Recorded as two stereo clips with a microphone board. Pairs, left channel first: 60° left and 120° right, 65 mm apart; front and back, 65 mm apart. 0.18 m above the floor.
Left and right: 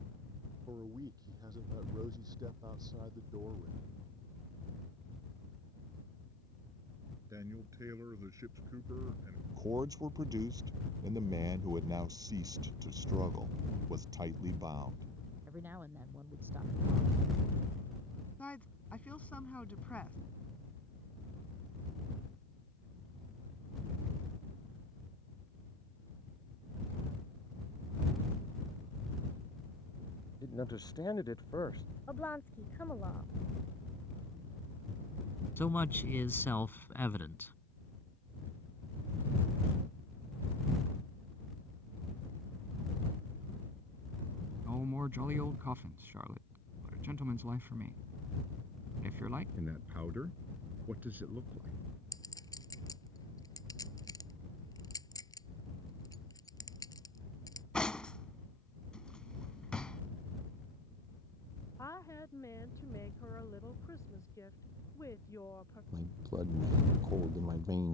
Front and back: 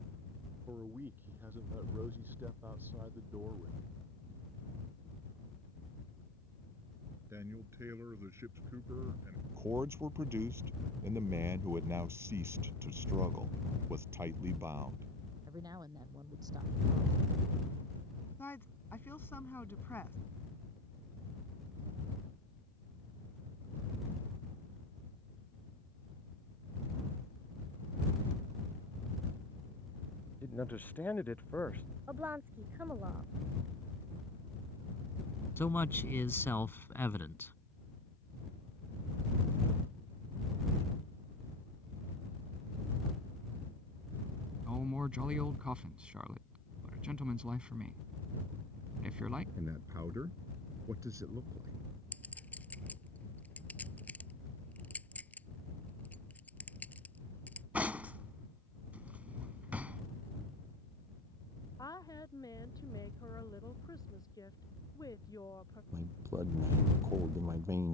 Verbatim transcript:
For a week, he hasn't let Rosie step outside the door with him. Daniel Taylor, the ship's cooper, and cords were produced, and the man who had now ceased to struggle was tightly bound. Every now and then, one would stop. Besides, I feel somehow depressed. Didn't understand it at first. Oblonsky, come along. So much is self-evident. No more jolly old coffins, Charlotte, but a gentleman's life for me. And if you're like... And that powder? What does it look like? I had meant to make her a little Christmas gift with your... My blood ran cold in my veins.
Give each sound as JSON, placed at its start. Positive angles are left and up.
{"t": 0.7, "sound": "a man speaking", "azimuth_deg": -120}
{"t": 7.3, "sound": "a man speaking", "azimuth_deg": -140}
{"t": 9.5, "sound": "a man speaking", "azimuth_deg": -135}
{"t": 15.5, "sound": "a man speaking", "azimuth_deg": 180}
{"t": 18.4, "sound": "a woman speaking", "azimuth_deg": 10}
{"t": 30.4, "sound": "a man speaking", "azimuth_deg": 65}
{"t": 32.1, "sound": "a woman speaking", "azimuth_deg": 120}
{"t": 35.6, "sound": "a man speaking", "azimuth_deg": 30}
{"t": 44.6, "sound": "a man speaking", "azimuth_deg": -120}
{"t": 49.6, "sound": "a man speaking", "azimuth_deg": -175}
{"t": 52.1, "sound": "a clink", "azimuth_deg": 65}
{"t": 57.7, "sound": "cutlery clinking", "azimuth_deg": 130}
{"t": 61.8, "sound": "a woman speaking", "azimuth_deg": 20}
{"t": 65.9, "sound": "a man speaking", "azimuth_deg": -140}